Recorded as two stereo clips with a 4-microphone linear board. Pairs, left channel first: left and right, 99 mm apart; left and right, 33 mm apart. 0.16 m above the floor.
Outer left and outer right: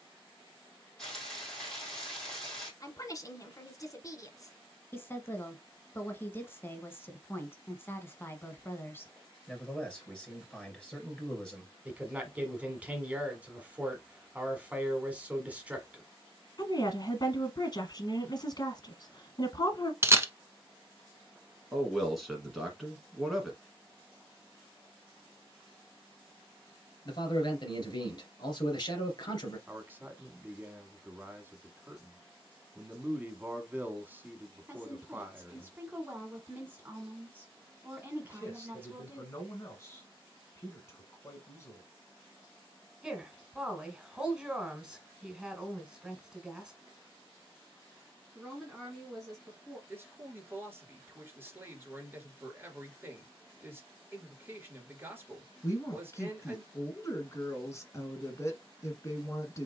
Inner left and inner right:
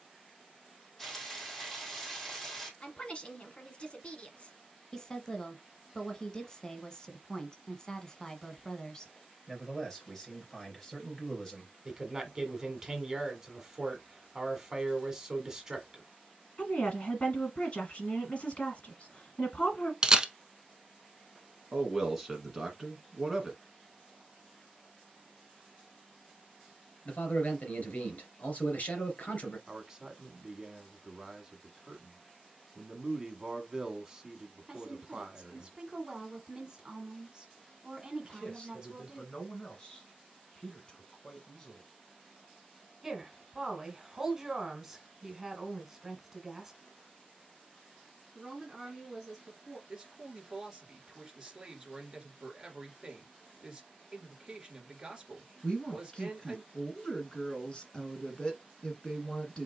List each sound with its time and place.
1.0 s frying: 5° left (ahead or behind), 2.5 m
2.8 s a woman speaking: 35° left (ahead or behind), 1.3 m
4.9 s a woman speaking: 25° left (ahead or behind), 1.1 m
9.5 s a man speaking: 10° left (ahead or behind), 3 m
11.8 s a man speaking: 15° right (ahead or behind), 1.5 m
16.6 s a woman speaking: 40° left (ahead or behind), 1.3 m
20.0 s a camera shutter: 25° right (ahead or behind), 0.8 m
21.7 s a man speaking: centre (ahead or behind), 1.5 m
27.1 s a man speaking: 45° left (ahead or behind), 2.5 m
29.7 s a man speaking: 20° right (ahead or behind), 1.1 m
34.7 s a woman speaking: 20° right (ahead or behind), 1.5 m
38.2 s a man speaking: 25° left (ahead or behind), 1.9 m
43.0 s a woman speaking: 10° right (ahead or behind), 1.5 m
48.4 s a woman speaking: centre (ahead or behind), 1.8 m
49.9 s a man speaking: 25° right (ahead or behind), 2 m
55.6 s a woman speaking: 30° left (ahead or behind), 1.5 m